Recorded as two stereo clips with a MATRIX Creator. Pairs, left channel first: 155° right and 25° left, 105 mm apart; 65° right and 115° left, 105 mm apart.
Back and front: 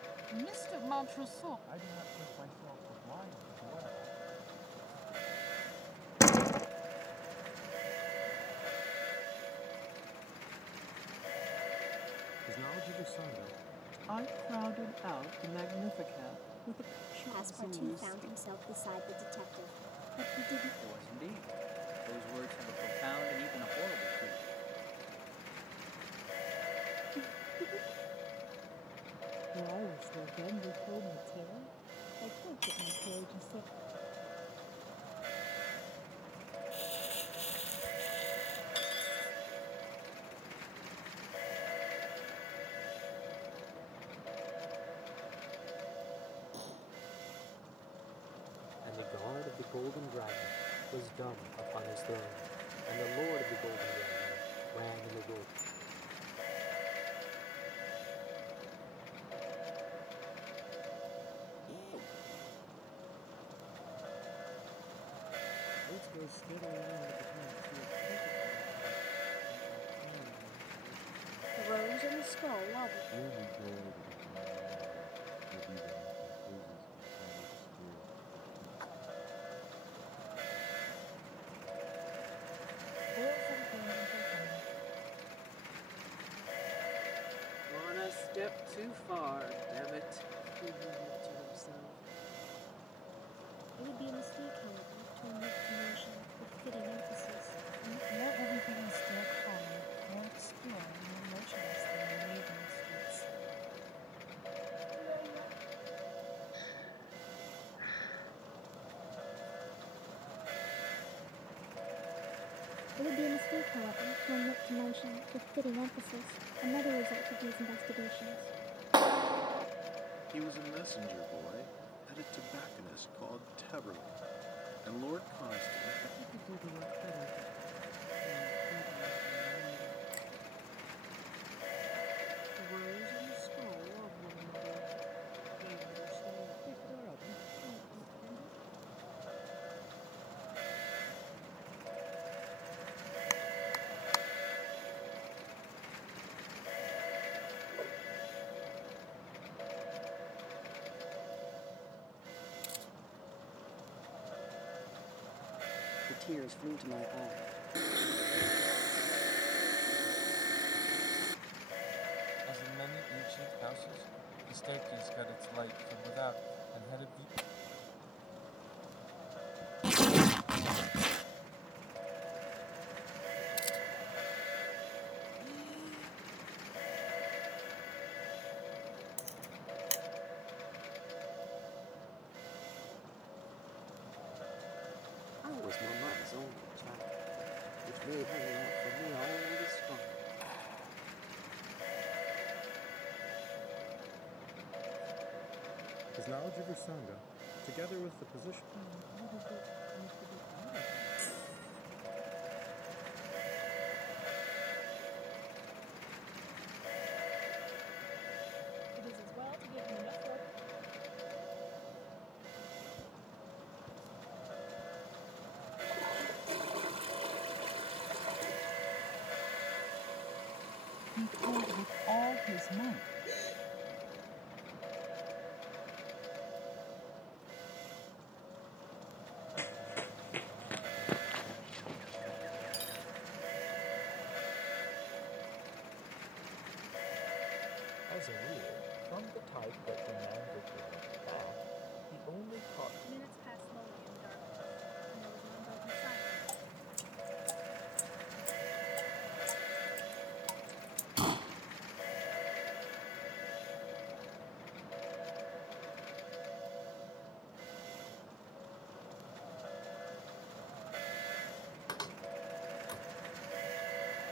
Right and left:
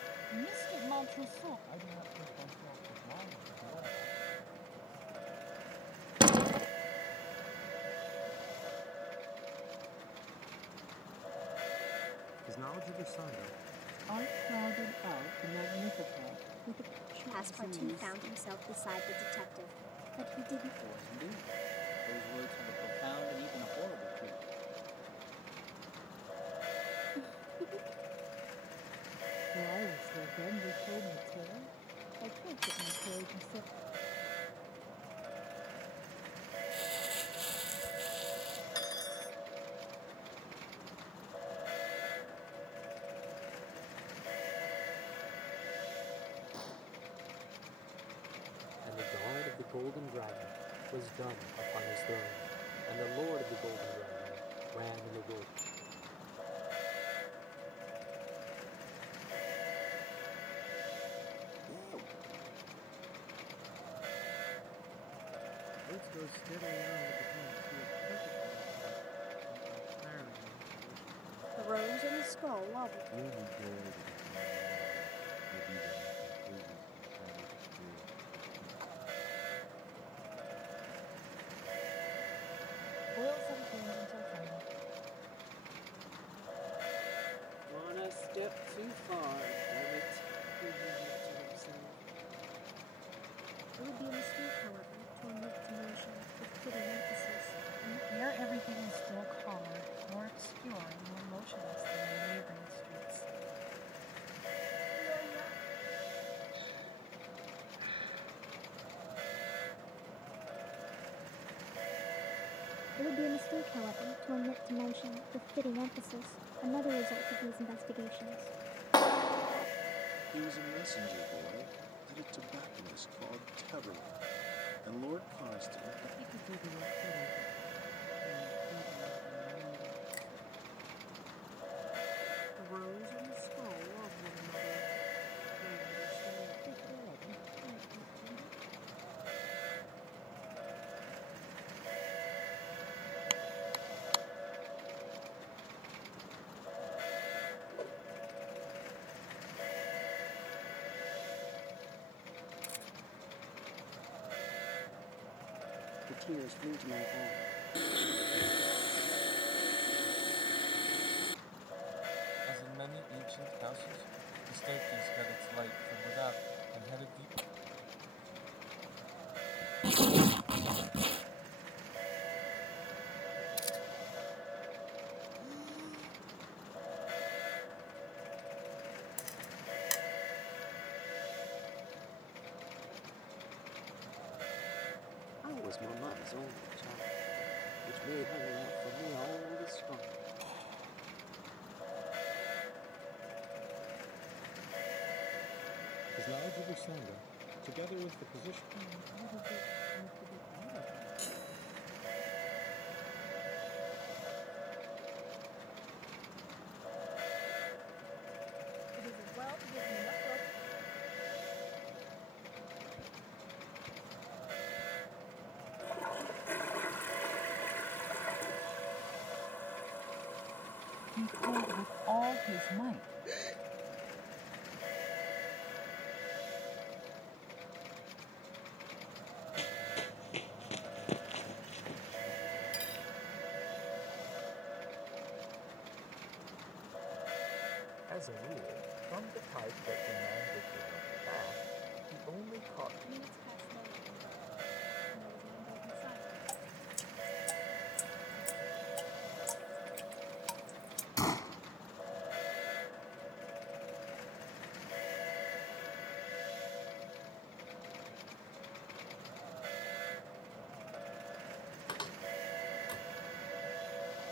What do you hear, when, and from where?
0.3 s a woman speaking: 115° left
1.7 s a man speaking: 40° right
6.2 s a door slam: 150° left
12.5 s a man speaking: 130° right
14.1 s a woman speaking: 110° left
17.3 s a woman speaking: 30° left
20.8 s a man speaking: 70° right
27.1 s a giggle: 135° left
29.5 s a woman speaking: 125° right
32.6 s cutlery clinking: 155° right
36.7 s crumpling: 160° right
38.8 s cutlery clinking: 125° right
46.5 s a gunshot: 15° left
48.8 s a man speaking: 155° left
55.6 s a bicycle bell: 100° right
61.7 s a drill: 135° right
65.9 s a man speaking: 145° right
71.6 s a woman speaking: 170° left
73.1 s a man speaking: 165° left
78.8 s a splash: 150° left
83.2 s a woman speaking: 20° left
87.7 s a woman speaking: 110° left
93.8 s a woman speaking: straight behind
98.1 s a woman speaking: 145° right
104.9 s a child speaking: 25° left
106.5 s breathing: 150° left
113.0 s a woman speaking: 45° left
118.9 s a clap: 20° right
120.3 s a man speaking: 130° left
126.2 s a woman speaking: 150° left
130.1 s a finger snap: 20° right
132.6 s a woman speaking: 40° left
136.7 s a woman speaking: 70° right
143.3 s a clap: 145° left
147.7 s a whoosh: 40° right
152.6 s a camera shutter: straight ahead
156.1 s a man speaking: 120° left
157.8 s a blender: 30° right
162.5 s a man speaking: 155° left
167.4 s tearing paper: 105° left
173.6 s a camera shutter: 115° right
175.4 s breathing: 170° left
179.2 s a camera shutter: 25° left
185.4 s a woman speaking: 30° right
190.4 s a gunshot: 130° left
196.2 s a man speaking: 90° right
198.7 s a woman speaking: 120° right
201.2 s a chime: 85° right
209.0 s a woman speaking: 10° left
213.0 s footsteps: 75° right; by 215.7 s 110° right
215.8 s a toilet flushing: 5° left
221.2 s a woman speaking: 170° right
223.2 s a gasp: 165° right
229.6 s running footsteps: 90° right; by 233.1 s 65° right
232.7 s cutlery clinking: 35° left
238.1 s a man speaking: 175° left
243.0 s a woman speaking: 135° left
246.5 s dripping: 20° left
251.2 s a gunshot: 10° right
261.9 s a cupboard door: 110° right